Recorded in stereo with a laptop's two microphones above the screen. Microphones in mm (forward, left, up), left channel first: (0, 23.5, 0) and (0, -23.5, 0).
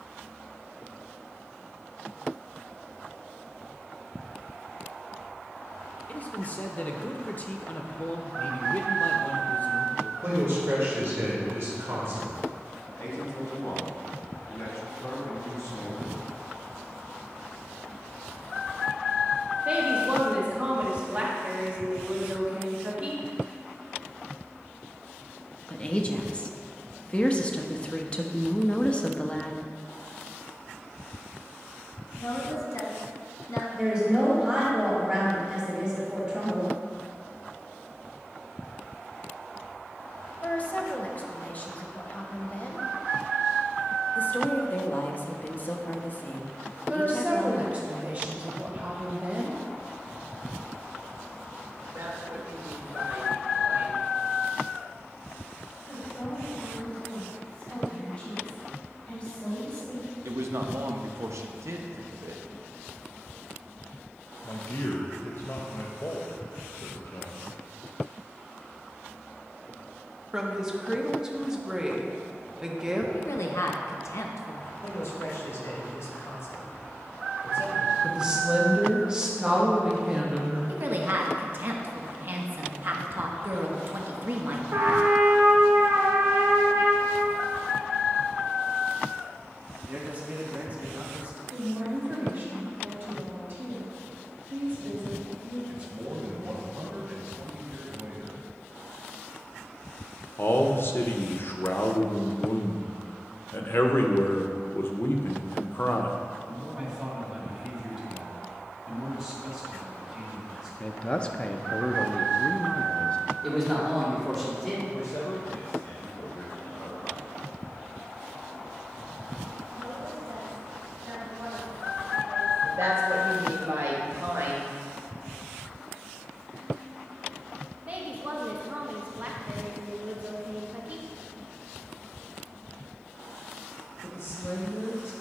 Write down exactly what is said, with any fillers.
It has been said that a good critique on a poem may be written by one who's known. Plato scratched his head with this constant. eighteen forty-one. Il a firm and too small. Babies wasn't as common as blackberries in the window of Kentucky. But Ajax, fiercest of the three, took no notice of the lad. Well, it was dead. Now, there is no high wall around him as there is at Fort Trumbull. There are several explanations of what happened then. The story of their lives had been so far the same. There are several explanations of what happened then. That's what you mean by point. It was not long before she did think of it. My dear, it's not my fault, said the captain. From his cradle to his grave, Miguel really had contempt for that. Plato scratched his head with this concept. With the slender, scholarly hand of her. He really had contempt for the handsome, half-taught girl of twenty-three might be. For more information or to volunteer, please visit. It's more than one hundred twenty years later. All the city shrouded in gloom, and everywhere was weeping and crying. The more I thought of my behavior together, the more disgusting it became. That dust kite covered only three miles. It was not long before she did. For several days. That's what you mean by kind. Babies wasn't as common as blackberries in the woods of Kentucky. It's slender.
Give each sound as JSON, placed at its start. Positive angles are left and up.
{"t": 6.1, "sound": "a man speaking", "side_deg": 30, "distance_m": 0.6}
{"t": 10.2, "sound": "a man speaking", "side_deg": -70, "distance_m": 1.6}
{"t": 12.9, "sound": "a man speaking", "side_deg": 70, "distance_m": 2.0}
{"t": 19.6, "sound": "a woman speaking", "side_deg": -30, "distance_m": 1.7}
{"t": 25.7, "sound": "a woman speaking", "side_deg": 20, "distance_m": 0.8}
{"t": 32.2, "sound": "a woman speaking", "side_deg": 75, "distance_m": 1.7}
{"t": 33.8, "sound": "a woman speaking", "side_deg": -20, "distance_m": 2.0}
{"t": 40.4, "sound": "a woman speaking", "side_deg": 30, "distance_m": 0.7}
{"t": 44.1, "sound": "a woman speaking", "side_deg": 35, "distance_m": 0.9}
{"t": 46.9, "sound": "a woman speaking", "side_deg": -30, "distance_m": 0.7}
{"t": 51.8, "sound": "a woman speaking", "side_deg": -75, "distance_m": 1.2}
{"t": 55.9, "sound": "a woman speaking", "side_deg": 25, "distance_m": 3.0}
{"t": 60.2, "sound": "a man speaking", "side_deg": -70, "distance_m": 0.7}
{"t": 64.4, "sound": "a man speaking", "side_deg": 55, "distance_m": 0.6}
{"t": 70.3, "sound": "a woman speaking", "side_deg": -15, "distance_m": 1.0}
{"t": 73.1, "sound": "a woman speaking", "side_deg": 70, "distance_m": 0.6}
{"t": 74.8, "sound": "a man speaking", "side_deg": 60, "distance_m": 2.0}
{"t": 78.0, "sound": "a woman speaking", "side_deg": -20, "distance_m": 1.1}
{"t": 80.7, "sound": "a woman speaking", "side_deg": -45, "distance_m": 1.0}
{"t": 84.7, "sound": "a trumpet", "side_deg": -65, "distance_m": 1.1}
{"t": 89.8, "sound": "a man speaking", "side_deg": -35, "distance_m": 1.3}
{"t": 91.5, "sound": "a woman speaking", "side_deg": -45, "distance_m": 1.8}
{"t": 95.7, "sound": "a man speaking", "side_deg": -30, "distance_m": 1.0}
{"t": 100.4, "sound": "a man speaking", "side_deg": 50, "distance_m": 0.7}
{"t": 106.5, "sound": "a man speaking", "side_deg": -15, "distance_m": 2.5}
{"t": 110.8, "sound": "a man speaking", "side_deg": 20, "distance_m": 0.6}
{"t": 113.4, "sound": "a man speaking", "side_deg": 5, "distance_m": 2.0}
{"t": 114.9, "sound": "a man speaking", "side_deg": 70, "distance_m": 0.8}
{"t": 119.7, "sound": "a woman speaking", "side_deg": -80, "distance_m": 2.5}
{"t": 122.6, "sound": "a woman speaking", "side_deg": -65, "distance_m": 1.2}
{"t": 127.9, "sound": "a woman speaking", "side_deg": -35, "distance_m": 0.8}
{"t": 134.0, "sound": "a woman speaking", "side_deg": 55, "distance_m": 1.0}